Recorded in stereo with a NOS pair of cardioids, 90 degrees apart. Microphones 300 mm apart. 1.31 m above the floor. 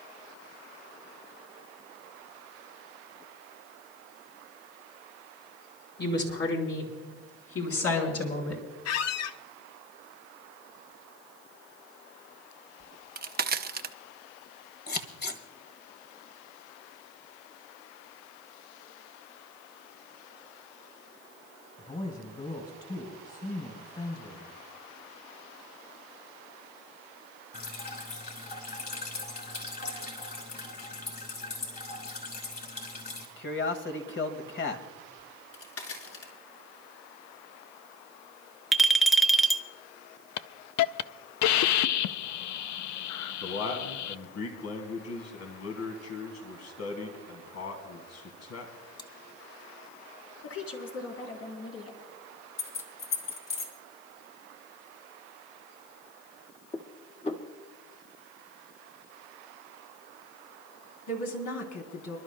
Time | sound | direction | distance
6.0 | a woman speaking | 35° left | 4 m
8.8 | a squeak | 60° left | 0.7 m
12.8 | a crack | 30° right | 0.9 m
14.9 | scissors | 35° left | 1.7 m
21.8 | a man speaking | 25° left | 3.5 m
27.5 | dripping | 35° left | 5.5 m
33.4 | a man speaking | 40° left | 1.9 m
35.2 | a crack | 50° left | 5 m
38.7 | a clink | straight ahead | 1.0 m
40.4 | a hiss | 70° left | 0.6 m
43.4 | a man speaking | 60° left | 2.5 m
49.0 | chewing | 15° left | 1.5 m
50.4 | a woman speaking | 55° left | 3 m
52.6 | keys jangling | 60° left | 3 m
56.7 | dishes clattering | 20° left | 1.9 m
61.1 | a woman speaking | 65° left | 3.5 m